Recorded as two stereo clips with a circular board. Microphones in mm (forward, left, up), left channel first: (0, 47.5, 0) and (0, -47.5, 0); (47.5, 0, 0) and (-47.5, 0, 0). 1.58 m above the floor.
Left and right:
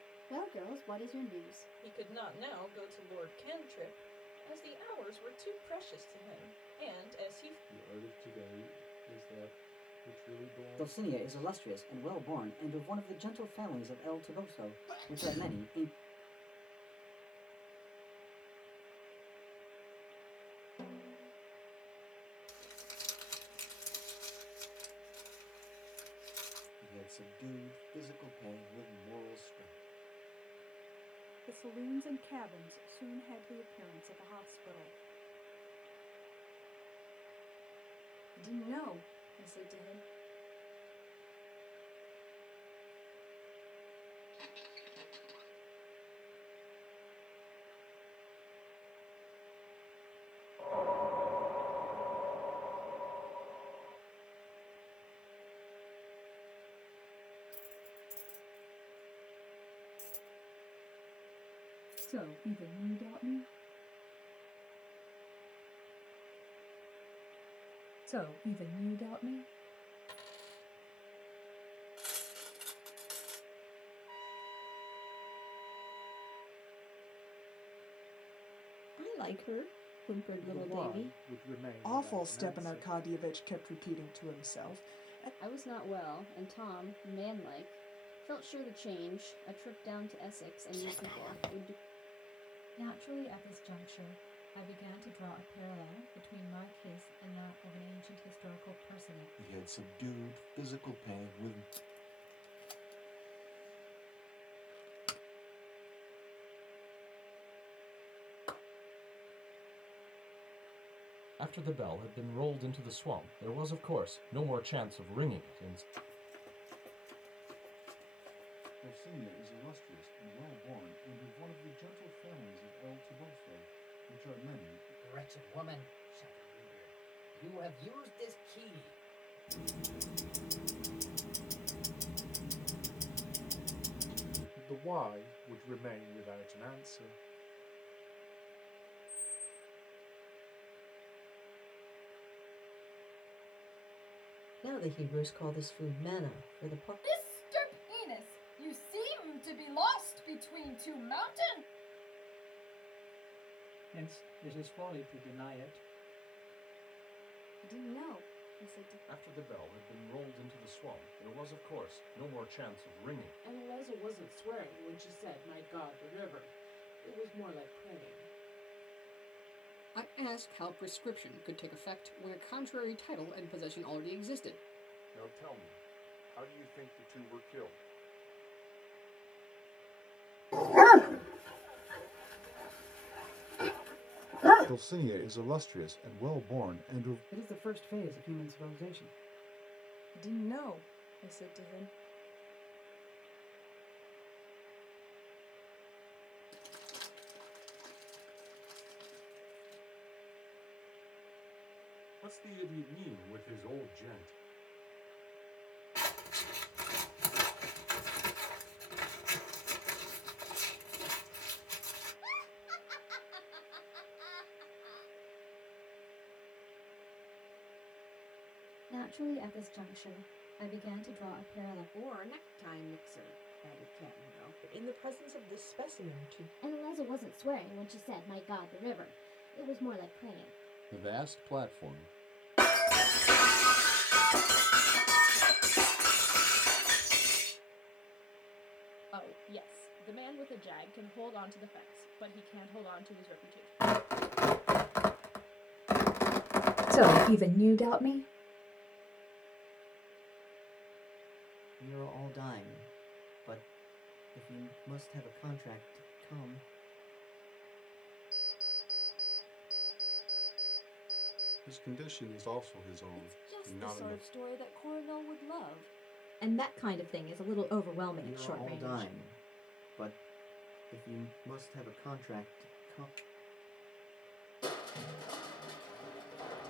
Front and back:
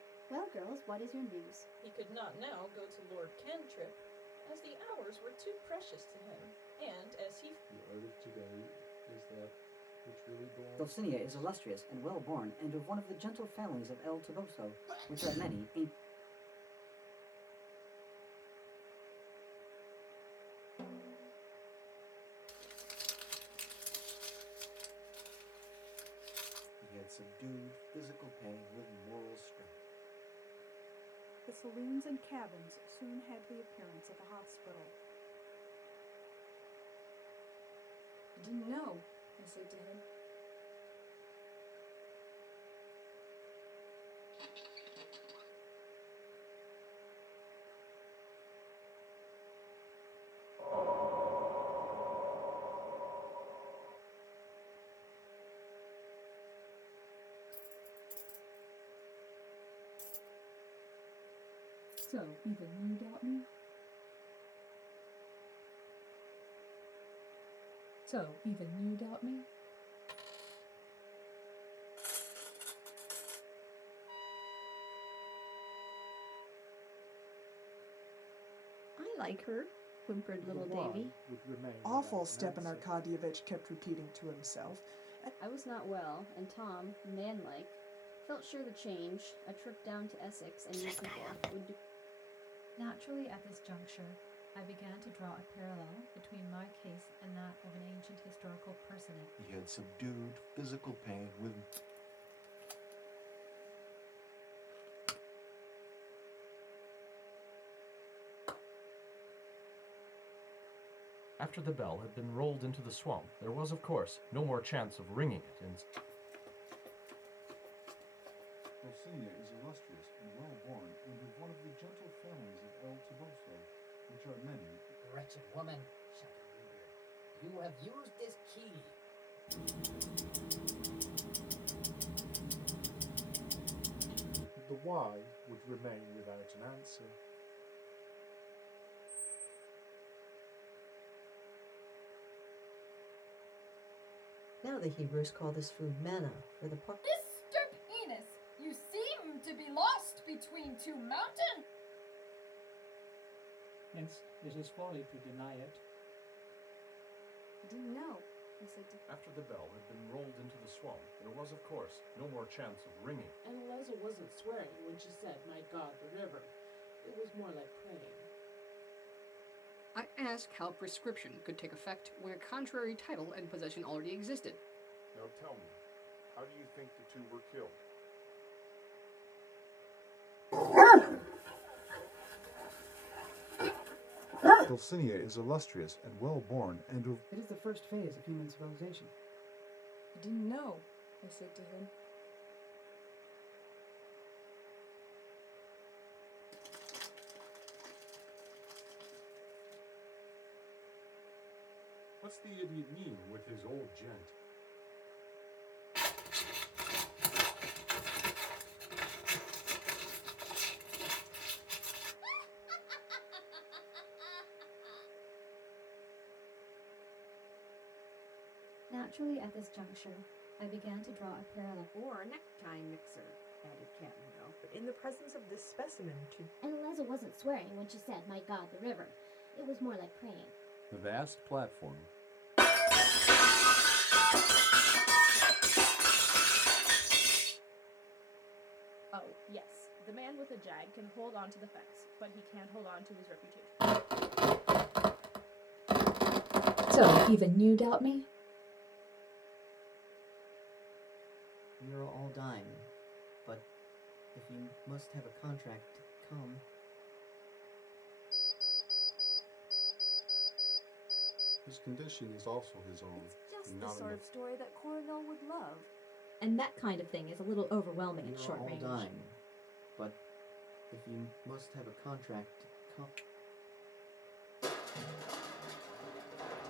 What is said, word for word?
Well, girls, what is your news? He could not now go to Lord Cantrip, as the hours were too precious to him, and as he... The art of today is that which really belongs... Dulcinea is illustrious and well-born, and of one of the gentle families of El Toboso, which have many... In He had subdued physical pain with moral strength. The saloons and cabins soon had the appearance of a hospital. I didn't know, I said to him. So, you think you doubt me? So, even you doubt me? I like her, whimpered little Davy. Awful, Stepan Arkadyevitch kept repeating to himself. I was not well, and Tom, manlike, felt sure the change, a trip down to Essex and new people, would do. Naturally, at this juncture, I began to draw a parallel between my case and that of an ancient historical personage. He had subdued physical pain with... After the bell had been rolled into the swamp, there was, of course, no more chance of ringing it in... Dulcinea is illustrious and well-born, and of one of the gentle families of El Toboso, which are many. Wretched woman, shouted Ruger, you have used this key. The why would remain without an answer. Now the Hebrews call this food manna for the pup. Mister Penis! You seem to be lost between two mountains. Hence, this is folly to deny it. I didn't know, I said to... After the bell had been rolled into the swamp, there was, of course, no more chance of ringing. And Eliza wasn't swearing when she said, my God, the river. It was more like praying. I asked how prescription could take effect when a contrary title and possession already existed. Now tell me, how do you think the two were killed? Dulcinea is illustrious and well-born, and of... It is the first phase of human civilization. I didn't know, I said to him. What's the idiot mean with his old gent? Naturally, at this juncture, I began to draw a parallel. Or a necktie mixer, added Catnero, in the presence of this specimen to... And Eliza wasn't swearing when she said, my God, the river. It was more like praying. The vast platform. Oh, yes. The man with a jag can hold on to the fence, but he can't hold on to his reputation. So, even you doubt me? We are all dying, but if you must have a contract to come... His condition is also his own. It's just the sort of story that Coronel would love. And that kind of thing is a little overwhelming in short range. We are all dying, but if you must have a contract to come...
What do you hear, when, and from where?
0.3 s a woman speaking: 120° left, 1.3 m
1.8 s a woman speaking: 135° left, 2.5 m
7.7 s a man speaking: 155° left, 1.0 m
10.8 s a man speaking: 110° left, 1.3 m
14.9 s a sneeze: 135° left, 0.7 m
20.8 s a snare drum: 60° left, 1.1 m
22.5 s crumpling: 70° left, 1.3 m
26.8 s a man speaking: 115° left, 1.3 m
31.5 s a woman speaking: 140° right, 0.5 m
38.4 s a woman speaking: 150° left, 1.9 m
44.3 s a squeak: 170° left, 1.5 m
50.6 s a whoosh: straight behind, 0.9 m
57.5 s keys jangling: 145° left, 2.5 m
62.1 s a woman speaking: 175° left, 2.0 m
68.1 s a woman speaking: 25° left, 0.7 m
70.1 s a dropped coin: 130° left, 2.5 m
72.0 s cutlery clinking: 10° right, 0.7 m
74.1 s a trumpet: 170° left, 0.9 m
79.0 s a woman speaking: 100° left, 0.6 m
80.4 s a man speaking: 150° left, 0.6 m
81.8 s a woman speaking: 130° left, 0.7 m
85.4 s a woman speaking: 55° left, 0.5 m
90.7 s whispering: 85° left, 0.6 m
92.8 s a woman speaking: 85° left, 1.3 m
99.4 s a man speaking: 80° left, 1.0 m
101.7 s tape being pulled: 110° left, 0.7 m
108.5 s a clap: 130° left, 2.5 m
111.4 s a man speaking: 70° right, 0.7 m
115.9 s running footsteps: 70° left, 1.7 m; by 118.7 s 145° left, 2.5 m
118.8 s a man speaking: 110° left, 1.7 m
125.0 s a man speaking: 145° left, 2.5 m
129.5 s ticking: 55° left, 0.9 m
134.6 s a man speaking: 170° left, 1.0 m
139.1 s a squeak: 135° right, 0.7 m
144.6 s a woman speaking: 60° left, 1.1 m
147.0 s a shout: 40° left, 0.9 m
153.9 s a man speaking: 170° left, 2.5 m
157.6 s a woman speaking: 55° left, 0.7 m
159.1 s a man speaking: 110° left, 1.5 m
163.4 s a woman speaking: 140° left, 1.9 m
169.9 s a man speaking: 80° left, 0.6 m
175.1 s a man speaking: 145° left, 1.8 m
180.5 s a dog barking: 160° left, 1.1 m
184.7 s a man speaking: 50° right, 0.5 m
187.3 s a man speaking: 155° left, 1.6 m
190.2 s a woman speaking: 30° left, 0.7 m
196.5 s crumpling: 120° left, 2 m
202.2 s a man speaking: 145° left, 2.5 m
205.9 s scissors: 110° left, 1.4 m
212.2 s a giggle: 35° left, 0.8 m
218.9 s a woman speaking: 130° left, 1.8 m
221.9 s a woman speaking: 55° left, 0.7 m
224.6 s a woman speaking: 65° right, 0.6 m
226.6 s a woman speaking: 125° left, 1.2 m
230.9 s a man speaking: 115° right, 0.5 m
232.6 s breaking glass: 45° left, 1.3 m
239.1 s a woman speaking: 125° left, 0.8 m
243.8 s tearing paper: 155° left, 0.6 m
246.9 s a woman speaking: 155° left, 1.4 m
251.8 s a man speaking: 45° left, 1.1 m
258.3 s an alarm clock: 130° left, 1.9 m
261.7 s a man speaking: 175° right, 0.7 m
263.2 s a woman speaking: 60° left, 0.5 m
266.4 s a woman speaking: 45° left, 0.6 m
268.2 s a man speaking: 150° left, 0.8 m
273.2 s a finger snap: 110° left, 1.1 m
274.6 s crushing: 50° left, 1.0 m